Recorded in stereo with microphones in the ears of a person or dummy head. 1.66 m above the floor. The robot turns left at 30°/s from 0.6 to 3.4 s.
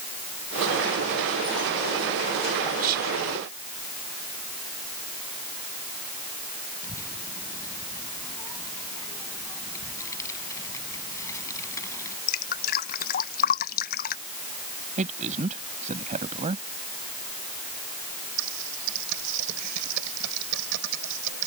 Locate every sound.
2.8 s whispering: 50° right (ahead or behind); by 3.1 s 60° right (ahead or behind)
6.8 s a child speaking: 10° left (ahead or behind)
12.3 s dripping: 45° left (ahead or behind)
15.0 s a man speaking: 45° right (ahead or behind)
18.4 s typing on a keyboard: 75° right (ahead or behind)